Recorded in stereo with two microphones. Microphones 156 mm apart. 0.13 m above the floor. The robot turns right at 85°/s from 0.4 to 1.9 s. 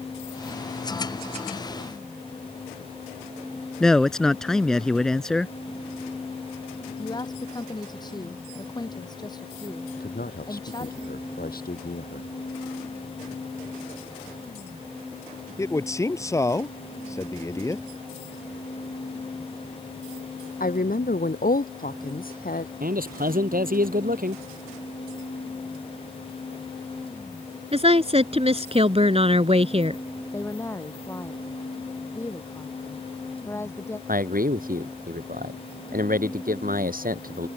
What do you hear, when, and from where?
3.8 s a man speaking: 5° left (ahead or behind)
7.0 s a woman speaking: 25° left (ahead or behind)
9.9 s a man speaking: 75° left (ahead or behind)
15.6 s a man speaking: 20° left (ahead or behind)
20.6 s a woman speaking: 65° left (ahead or behind)
22.8 s a man speaking: 65° right (ahead or behind)
27.7 s a woman speaking: 40° right (ahead or behind)
30.3 s a woman speaking: 15° left (ahead or behind)
34.1 s a man speaking: 65° right (ahead or behind)